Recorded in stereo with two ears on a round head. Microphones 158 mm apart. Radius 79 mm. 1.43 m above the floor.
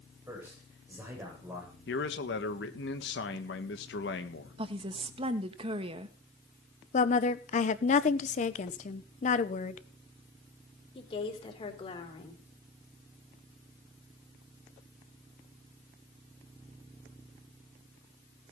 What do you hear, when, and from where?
0.3 s a man speaking: 10° right (ahead or behind), 8 m; by 1.8 s 15° right (ahead or behind), 7 m
1.9 s a man speaking: 65° left (ahead or behind), 1.7 m
4.6 s a woman speaking: 30° right (ahead or behind), 1.5 m
6.9 s a woman speaking: 45° left (ahead or behind), 1.0 m
10.9 s a woman speaking: 30° left (ahead or behind), 3.5 m